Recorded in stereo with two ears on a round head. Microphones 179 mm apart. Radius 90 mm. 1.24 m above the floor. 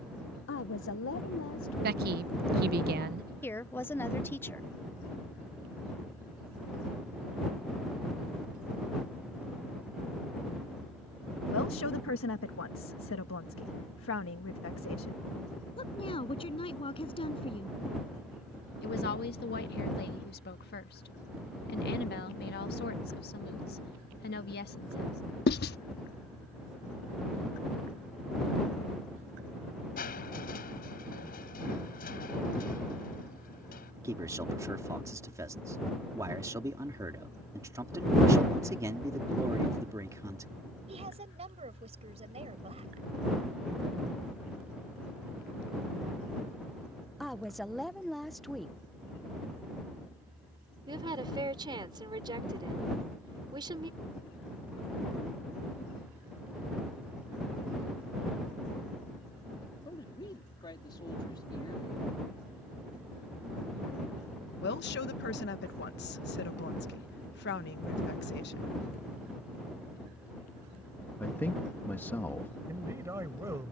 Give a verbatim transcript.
I was a Latin master. Becky, he began. Here was another teacher. Well, show the person up at once, said Oblonsky, frowning with vexation. Look now what your night walk has done for you. It was always the white-haired lady who spoke first, and Annabelle made all sorts of salutes and obeisances. Keepers shall prefer foxes to pheasants. Wires shall be unheard of, and trumpeted shall once again be the glory of the brake hunt. He has a number of whiskers, and they are black. I was eleven last week. You've had a fair chance and rejected it. We shall meet... Come and meet, cried the soldiers eagerly. Well, show the person up at once, said Oblonsky, frowning with vexation. I think myself. Indeed I will.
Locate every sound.
0.5 s a woman speaking: 60° left (ahead or behind); by 2.0 s 75° left (ahead or behind)
1.8 s a woman speaking: 50° right (ahead or behind)
3.4 s a woman speaking: 10° left (ahead or behind)
11.5 s a woman speaking: 70° left (ahead or behind)
15.8 s a woman speaking: 30° left (ahead or behind)
18.8 s a woman speaking: 55° left (ahead or behind)
25.5 s writing: 50° left (ahead or behind)
30.0 s crushing: 45° left (ahead or behind)
34.0 s a man speaking: 15° right (ahead or behind)
40.9 s a woman speaking: 30° right (ahead or behind)
47.2 s a woman speaking: centre (ahead or behind)
50.9 s a woman speaking: 25° right (ahead or behind)
59.9 s a woman speaking: 25° left (ahead or behind)
64.6 s a woman speaking: 55° left (ahead or behind)
71.2 s a man speaking: 10° left (ahead or behind)
72.7 s a man speaking: 15° right (ahead or behind)